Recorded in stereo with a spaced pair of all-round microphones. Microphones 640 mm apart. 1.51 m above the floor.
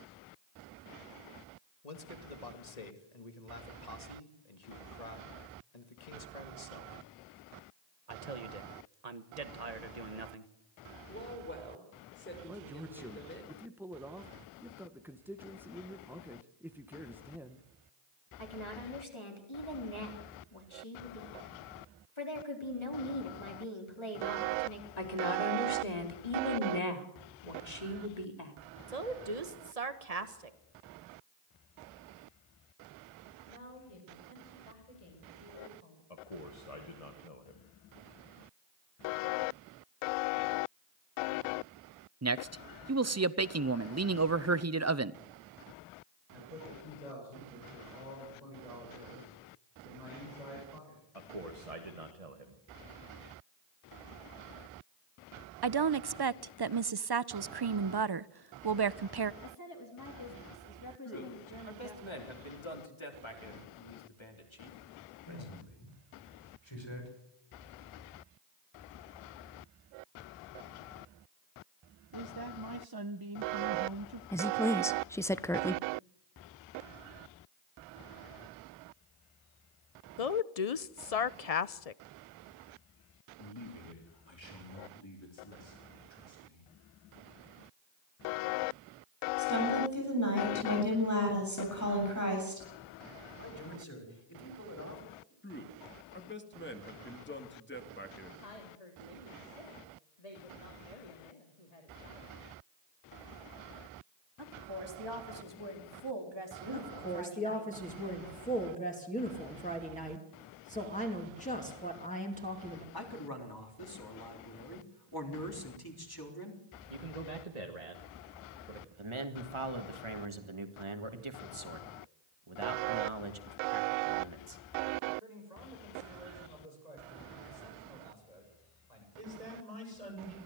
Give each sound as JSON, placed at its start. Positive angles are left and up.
{"t": 1.8, "sound": "a man speaking", "side_deg": 80, "distance_m": 2.0}
{"t": 8.1, "sound": "a man speaking", "side_deg": -75, "distance_m": 1.4}
{"t": 11.1, "sound": "a woman speaking", "side_deg": 15, "distance_m": 4.5}
{"t": 12.5, "sound": "a man speaking", "side_deg": -5, "distance_m": 1.2}
{"t": 18.4, "sound": "a woman speaking", "side_deg": 45, "distance_m": 4.0}
{"t": 25.0, "sound": "a woman speaking", "side_deg": 80, "distance_m": 3.0}
{"t": 28.9, "sound": "a woman speaking", "side_deg": -70, "distance_m": 1.6}
{"t": 33.5, "sound": "a woman speaking", "side_deg": 60, "distance_m": 6.0}
{"t": 36.1, "sound": "a man speaking", "side_deg": 60, "distance_m": 1.7}
{"t": 42.2, "sound": "a man speaking", "side_deg": -25, "distance_m": 0.7}
{"t": 46.3, "sound": "a man speaking", "side_deg": 90, "distance_m": 6.5}
{"t": 51.1, "sound": "a man speaking", "side_deg": -65, "distance_m": 1.7}
{"t": 55.6, "sound": "a woman speaking", "side_deg": -40, "distance_m": 0.5}
{"t": 59.4, "sound": "a woman speaking", "side_deg": 30, "distance_m": 3.0}
{"t": 61.0, "sound": "a man speaking", "side_deg": 45, "distance_m": 4.0}
{"t": 65.3, "sound": "a man speaking", "side_deg": 45, "distance_m": 6.0}
{"t": 72.1, "sound": "a man speaking", "side_deg": -35, "distance_m": 0.8}
{"t": 74.3, "sound": "a woman speaking", "side_deg": 5, "distance_m": 0.7}
{"t": 80.2, "sound": "a woman speaking", "side_deg": 65, "distance_m": 0.7}
{"t": 83.4, "sound": "a man speaking", "side_deg": 45, "distance_m": 4.0}
{"t": 89.4, "sound": "a woman speaking", "side_deg": 25, "distance_m": 7.5}
{"t": 93.4, "sound": "a man speaking", "side_deg": 25, "distance_m": 6.0}
{"t": 95.4, "sound": "a man speaking", "side_deg": 15, "distance_m": 2.0}
{"t": 98.4, "sound": "a woman speaking", "side_deg": 70, "distance_m": 2.5}
{"t": 104.4, "sound": "a woman speaking", "side_deg": -40, "distance_m": 3.5}
{"t": 106.7, "sound": "a woman speaking", "side_deg": 10, "distance_m": 2.5}
{"t": 112.9, "sound": "a man speaking", "side_deg": 35, "distance_m": 3.5}
{"t": 116.9, "sound": "a man speaking", "side_deg": -80, "distance_m": 1.9}
{"t": 118.9, "sound": "a man speaking", "side_deg": -50, "distance_m": 1.8}
{"t": 125.2, "sound": "a man speaking", "side_deg": 85, "distance_m": 7.5}
{"t": 129.2, "sound": "a man speaking", "side_deg": -70, "distance_m": 8.0}